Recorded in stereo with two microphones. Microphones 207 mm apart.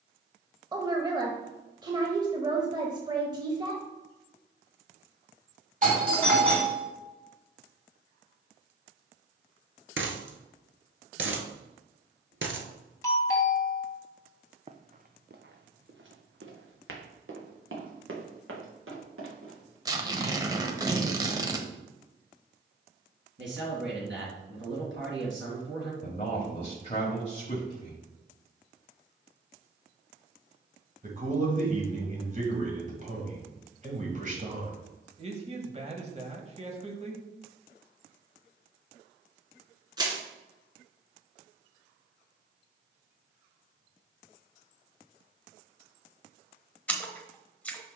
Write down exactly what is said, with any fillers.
Oh, Marilla, can I use the Rosebud Spray tea set? They celebrated that with a little party of some four hundred. The novelist traveled swiftly. The cool of the evening invigorated the pony, and we pushed on. Is he as bad as that? She asked quickly.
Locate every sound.
0.7 s a woman speaking: 20° right (ahead or behind), 1.0 m
5.8 s a doorbell: 40° right (ahead or behind), 2.5 m
10.0 s a dropped coin: 70° right (ahead or behind), 1.0 m
13.0 s a doorbell: 15° left (ahead or behind), 2.5 m
14.7 s running footsteps: 30° right (ahead or behind), 0.7 m; by 19.8 s 85° right, 3.5 m
19.9 s tearing paper: 20° right (ahead or behind), 0.9 m
23.4 s a man speaking: 65° right (ahead or behind), 3 m
26.0 s a man speaking: 30° left (ahead or behind), 1.2 m
31.0 s a man speaking: 40° right (ahead or behind), 1.6 m
35.2 s a man speaking: 30° right (ahead or behind), 1.2 m
40.0 s crushing: 20° right (ahead or behind), 1.9 m
46.9 s a splash: 5° left (ahead or behind), 1.0 m